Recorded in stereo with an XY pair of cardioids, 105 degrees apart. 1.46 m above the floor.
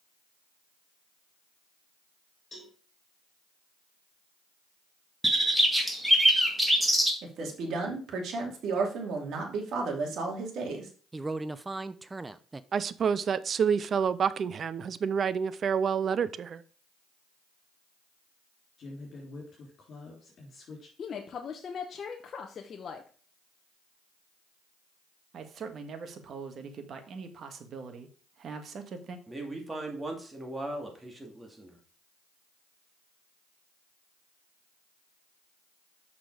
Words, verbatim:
If this be done, perchance the orphan will not be fatherless all his days. He rode in a fine turnout. That I suppose that silly fellow Buckingham has been writing a farewell letter to her. Jim had been whipped with clubs and switched. He may publish them at Charing Cross if he like. I'd certainly never suppose that he could by any possibility have such a thing. May we find once in a while a patient listener.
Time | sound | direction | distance
2.5 | a cowbell | 25° left | 4 m
5.2 | a bird | 5° right | 2 m
7.2 | a man speaking | 65° right | 2.5 m
11.1 | a man speaking | 20° right | 0.5 m
12.7 | a woman speaking | 45° right | 0.5 m
18.8 | a woman speaking | 50° left | 3.5 m
21.0 | a woman speaking | 45° left | 0.9 m
25.3 | a man speaking | 55° right | 1.6 m
29.3 | a man speaking | 15° right | 2.5 m